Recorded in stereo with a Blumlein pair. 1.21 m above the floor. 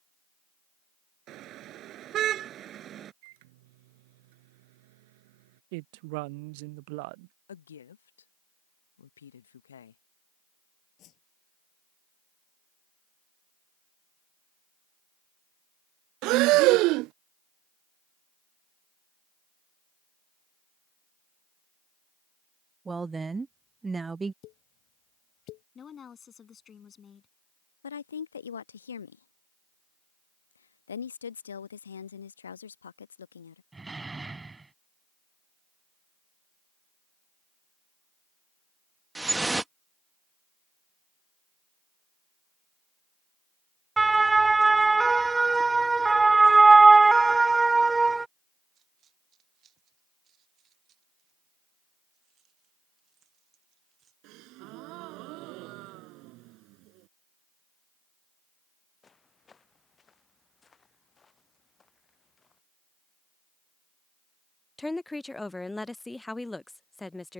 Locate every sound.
1.3 s a car horn: 35° right; by 3.1 s 25° right
3.2 s a microwave: 50° right
5.7 s a woman speaking: 45° right
7.5 s a woman speaking: 65° left
11.0 s a whoosh: 35° left
16.2 s breathing: 40° right
22.9 s a woman speaking: 10° right
24.4 s a pop: 40° left
25.8 s a woman speaking: 20° left
27.8 s a woman speaking: 70° left
33.7 s a door slam: 10° right
39.1 s dripping: 5° right
44.0 s a siren: 10° right
48.8 s a dropped coin: 25° right
54.2 s a gasp: 40° right
59.0 s footsteps: 15° left
64.8 s a woman speaking: 5° left